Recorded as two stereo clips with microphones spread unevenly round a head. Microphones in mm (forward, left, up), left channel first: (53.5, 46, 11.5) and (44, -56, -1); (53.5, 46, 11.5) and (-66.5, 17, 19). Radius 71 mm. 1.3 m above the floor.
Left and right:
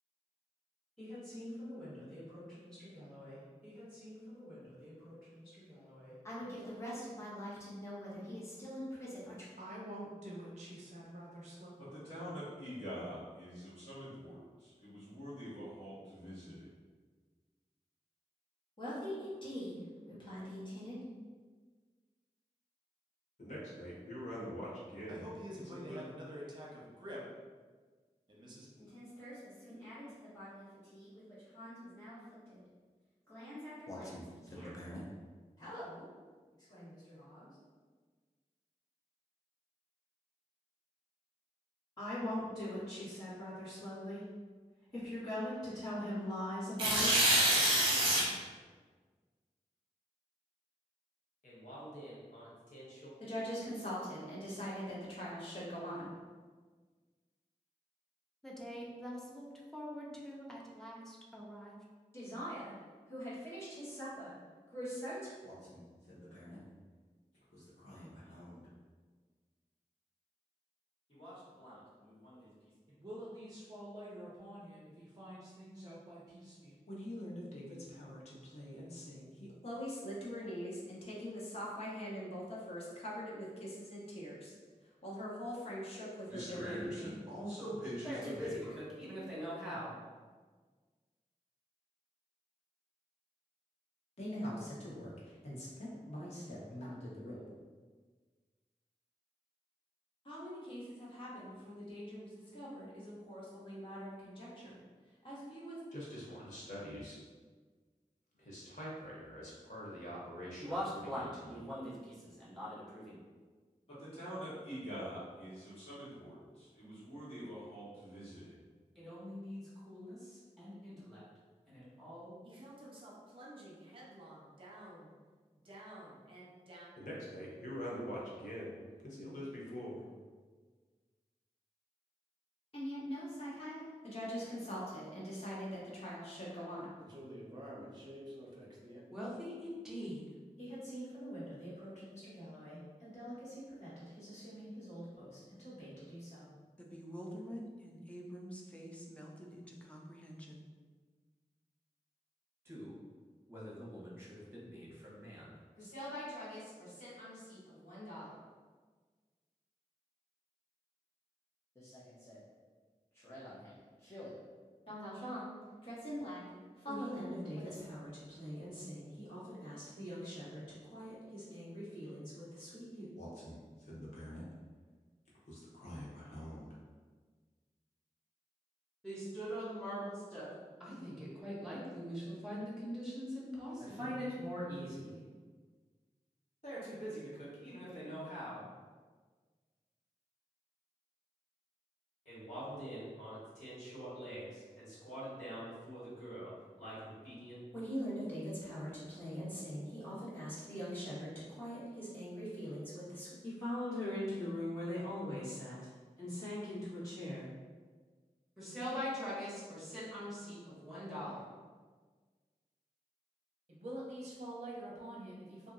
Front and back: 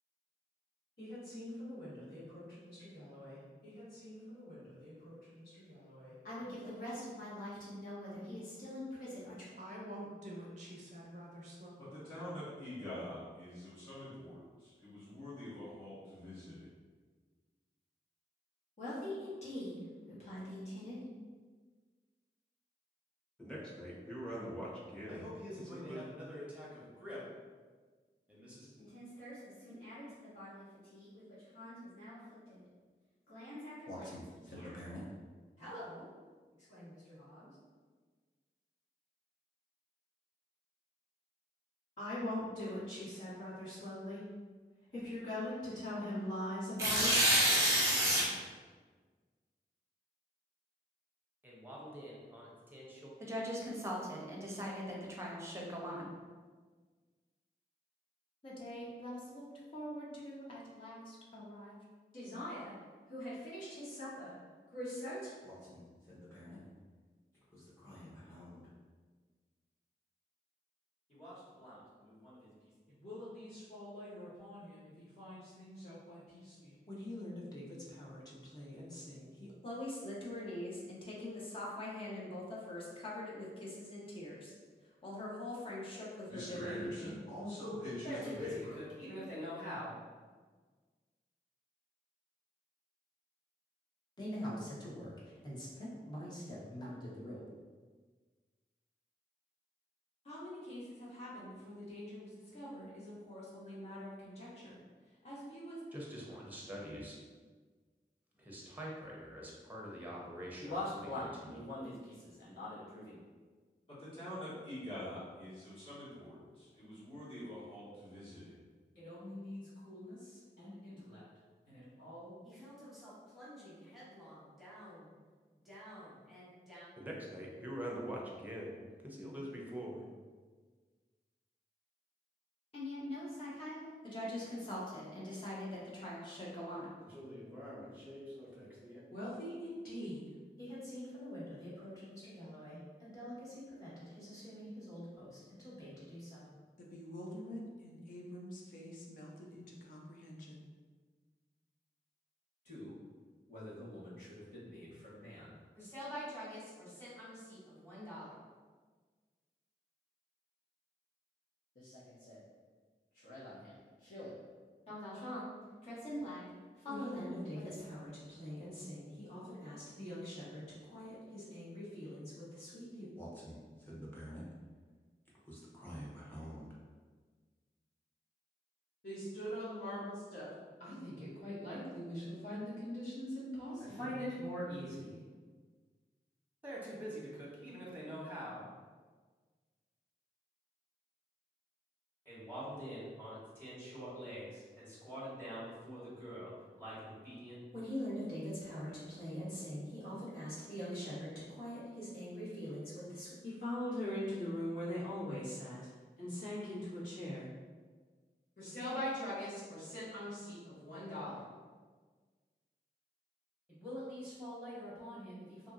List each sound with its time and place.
1.0 s a woman speaking: straight ahead, 1.5 m
3.6 s a woman speaking: 20° right, 1.7 m
6.2 s a woman speaking: 20° left, 0.9 m
9.6 s a woman speaking: 125° right, 0.5 m
11.8 s a man speaking: 55° left, 1.1 m
18.8 s a woman speaking: 45° left, 1.2 m
23.4 s a man speaking: 95° left, 0.9 m
25.1 s a man speaking: 85° right, 0.6 m
28.8 s a woman speaking: 15° left, 0.9 m
33.9 s a man speaking: 30° left, 0.7 m
35.6 s a woman speaking: 35° left, 1.5 m
42.0 s a woman speaking: 30° left, 1.5 m
46.8 s tearing paper: 100° right, 0.6 m
51.4 s a man speaking: 115° left, 0.7 m
53.2 s a woman speaking: 125° left, 0.6 m
58.4 s a woman speaking: 5° right, 0.6 m
62.1 s a man speaking: 20° left, 1.3 m
65.4 s a man speaking: 80° left, 1.0 m
71.1 s a man speaking: 50° left, 1.7 m
72.9 s a woman speaking: 40° right, 0.5 m
76.9 s a woman speaking: 75° left, 0.7 m
79.6 s a woman speaking: 60° left, 0.8 m
86.3 s a man speaking: 15° right, 1.8 m
88.0 s a man speaking: 10° right, 1.2 m
94.2 s a man speaking: 70° left, 0.9 m
100.2 s a woman speaking: 45° left, 1.1 m
105.9 s a man speaking: 115° left, 0.6 m
110.6 s a man speaking: 5° right, 1.3 m
113.9 s a man speaking: 60° left, 1.6 m
119.0 s a man speaking: 5° right, 1.9 m
122.4 s a woman speaking: 75° right, 0.7 m
127.0 s a man speaking: 115° left, 0.6 m
132.7 s a woman speaking: 55° left, 1.2 m
134.0 s a woman speaking: 70° left, 0.9 m
137.0 s a man speaking: 90° right, 0.5 m
139.1 s a woman speaking: 10° right, 0.9 m
140.6 s a woman speaking: 75° left, 1.3 m
146.8 s a woman speaking: 5° left, 0.5 m
152.7 s a man speaking: 25° right, 1.1 m
155.8 s a woman speaking: 85° left, 1.6 m
161.8 s a man speaking: 20° left, 0.7 m
164.9 s a woman speaking: 50° left, 1.5 m
166.9 s a woman speaking: 40° left, 1.7 m
173.2 s a man speaking: 90° left, 0.8 m
179.0 s a woman speaking: straight ahead, 0.9 m
180.8 s a woman speaking: 15° right, 1.1 m
183.8 s a man speaking: 50° right, 0.8 m
186.6 s a man speaking: 115° left, 0.9 m
192.2 s a man speaking: 85° left, 1.5 m
197.7 s a woman speaking: 15° left, 1.5 m
203.4 s a woman speaking: 30° left, 1.5 m
208.6 s a woman speaking: 10° right, 1.3 m
213.7 s a woman speaking: 80° right, 0.5 m